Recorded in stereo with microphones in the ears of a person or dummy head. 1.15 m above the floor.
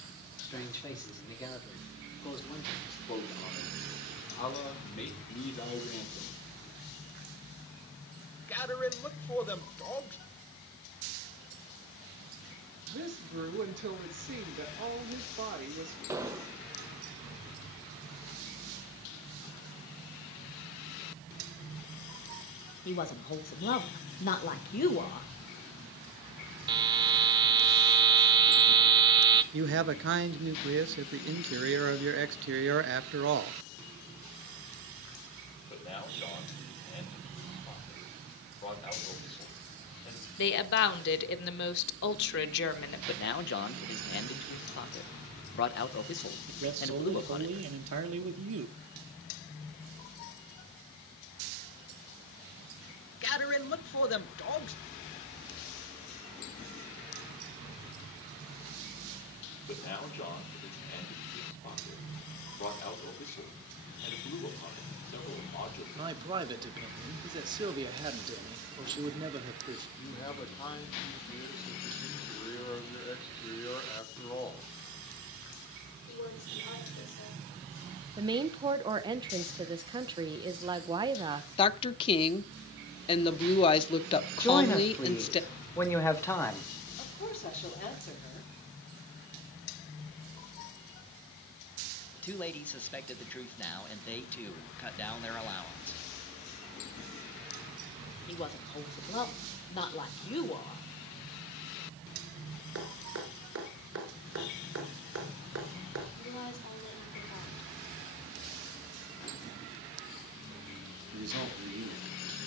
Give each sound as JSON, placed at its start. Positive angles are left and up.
{"t": 0.4, "sound": "a man speaking", "side_deg": 20, "distance_m": 4.0}
{"t": 3.1, "sound": "a man speaking", "side_deg": 40, "distance_m": 2.5}
{"t": 8.5, "sound": "a man speaking", "side_deg": 10, "distance_m": 0.9}
{"t": 12.9, "sound": "a woman speaking", "side_deg": -60, "distance_m": 1.3}
{"t": 16.1, "sound": "an explosion", "side_deg": -15, "distance_m": 1.1}
{"t": 22.9, "sound": "a woman speaking", "side_deg": 45, "distance_m": 0.9}
{"t": 26.7, "sound": "a buzzer", "side_deg": -25, "distance_m": 0.7}
{"t": 29.5, "sound": "a man speaking", "side_deg": -55, "distance_m": 0.6}
{"t": 35.7, "sound": "a man speaking", "side_deg": 35, "distance_m": 4.5}
{"t": 40.4, "sound": "a woman speaking", "side_deg": 60, "distance_m": 1.4}
{"t": 43.1, "sound": "a man speaking", "side_deg": 60, "distance_m": 0.8}
{"t": 46.5, "sound": "a man speaking", "side_deg": -75, "distance_m": 0.8}
{"t": 53.2, "sound": "a man speaking", "side_deg": 65, "distance_m": 0.9}
{"t": 59.7, "sound": "a man speaking", "side_deg": 50, "distance_m": 3.5}
{"t": 66.0, "sound": "a man speaking", "side_deg": -20, "distance_m": 0.8}
{"t": 70.0, "sound": "a man speaking", "side_deg": 25, "distance_m": 1.8}
{"t": 76.1, "sound": "a woman speaking", "side_deg": 85, "distance_m": 4.0}
{"t": 78.2, "sound": "a woman speaking", "side_deg": -20, "distance_m": 0.6}
{"t": 81.6, "sound": "a woman speaking", "side_deg": 30, "distance_m": 0.6}
{"t": 84.4, "sound": "a man speaking", "side_deg": 15, "distance_m": 1.6}
{"t": 87.0, "sound": "a woman speaking", "side_deg": 45, "distance_m": 2.5}
{"t": 92.2, "sound": "a man speaking", "side_deg": 10, "distance_m": 0.9}
{"t": 98.3, "sound": "a woman speaking", "side_deg": 35, "distance_m": 1.6}
{"t": 102.8, "sound": "dripping", "side_deg": -65, "distance_m": 2.5}
{"t": 106.2, "sound": "a woman speaking", "side_deg": 65, "distance_m": 5.0}
{"t": 111.1, "sound": "a man speaking", "side_deg": -75, "distance_m": 2.5}